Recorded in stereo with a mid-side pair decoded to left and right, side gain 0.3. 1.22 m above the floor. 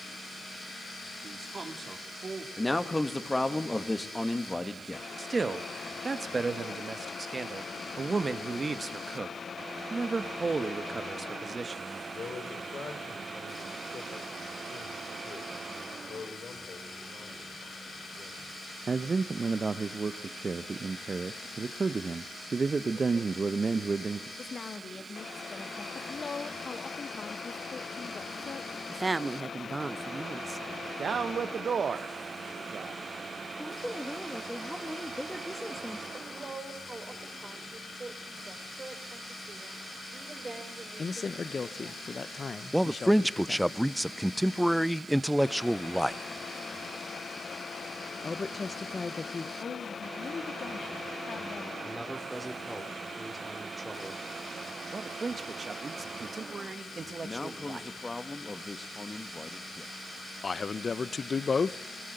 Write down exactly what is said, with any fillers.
And now comes the problem of this uninvited guest. Still, that's better than a domestic scandal. A woman who leaves her cook never wholly recovers her position. As Vincent went about his work of charity in Paris, it occurred to him to visit the dungeons where the men who had been... This malady of mixed and low, how oftentimes was fourteen but the family had been gone for months. Down with the door. What's going on that they have many bigger businessmen? Innocent or guilty for that time. While the French bookshop reeks of contemporary intellectual life. Albert testified that he really begun another present help in time of trouble. While the French bookshop reeks of contemporary intellectual life. Now comes the problem of this uninvited guest. I have endeavored to do both.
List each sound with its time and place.
1.2 s a man speaking: 50° right, 3 m
2.6 s a man speaking: 15° left, 2 m
5.2 s a man speaking: 45° right, 1.2 m
12.1 s a man speaking: 60° left, 4.5 m
18.9 s a man speaking: 50° right, 0.7 m
24.4 s a woman speaking: 45° left, 1.9 m
25.9 s a woman speaking: 45° left, 1.4 m
28.9 s a woman speaking: 35° right, 0.9 m
31.0 s a man speaking: 65° right, 0.8 m
33.6 s a woman speaking: straight ahead, 1.6 m
36.1 s a woman speaking: 45° right, 5.5 m
41.0 s a man speaking: 45° left, 0.7 m
42.7 s a man speaking: 10° right, 0.6 m
48.2 s a woman speaking: 35° left, 0.8 m
49.6 s a woman speaking: 55° left, 2 m
51.8 s a man speaking: 25° right, 3 m
54.9 s a man speaking: 50° right, 1.3 m
57.2 s a man speaking: 25° left, 1.5 m
60.4 s a man speaking: 45° left, 0.7 m